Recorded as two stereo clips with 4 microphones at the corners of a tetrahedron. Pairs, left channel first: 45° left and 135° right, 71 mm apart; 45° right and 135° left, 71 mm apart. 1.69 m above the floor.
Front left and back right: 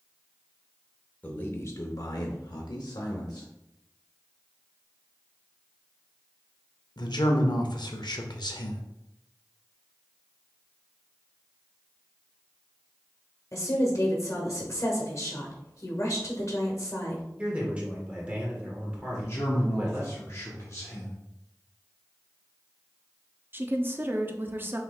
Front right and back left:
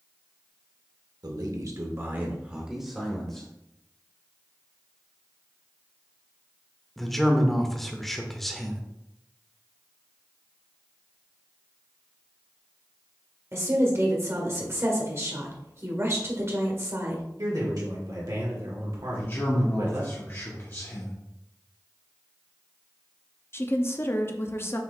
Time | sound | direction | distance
1.2 | a man speaking | 110° left | 0.9 m
7.0 | a man speaking | 40° left | 0.7 m
13.5 | a woman speaking | 85° left | 1.3 m
17.4 | a man speaking | 155° left | 1.6 m
19.1 | a man speaking | 5° left | 0.9 m
23.5 | a woman speaking | 85° right | 0.5 m